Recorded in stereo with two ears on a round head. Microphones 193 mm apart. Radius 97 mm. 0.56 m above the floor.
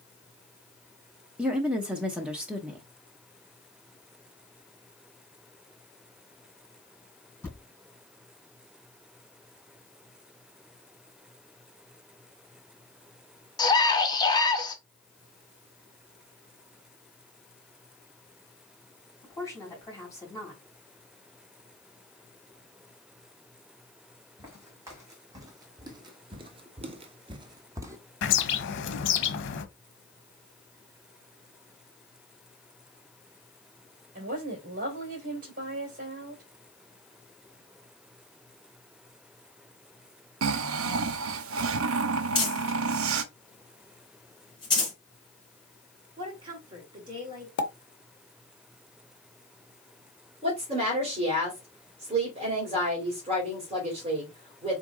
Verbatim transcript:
Your Eminence has misunderstood me. A portion of it perhaps had not. And wasn't it lovely of him to buy us out? What a comfort the daylight... What's the matter, she asked, sleep and anxiety striving sluggishly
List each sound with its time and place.
1.4 s a woman speaking: 5° right (ahead or behind), 0.6 m
7.4 s a thud: 10° left (ahead or behind), 3.5 m
13.6 s a scream: 20° left (ahead or behind), 0.9 m
19.2 s a woman speaking: 15° left (ahead or behind), 3 m
24.4 s footsteps: 15° right (ahead or behind), 1.9 m
28.2 s a bird: 55° left (ahead or behind), 0.6 m
34.1 s a woman speaking: 40° right (ahead or behind), 2 m
40.4 s snoring: 65° right (ahead or behind), 0.5 m
42.4 s crumpling: 20° left (ahead or behind), 3 m
46.2 s a woman speaking: 20° right (ahead or behind), 2 m
47.6 s a pop: 75° left (ahead or behind), 0.7 m
50.4 s a woman speaking: 25° right (ahead or behind), 2 m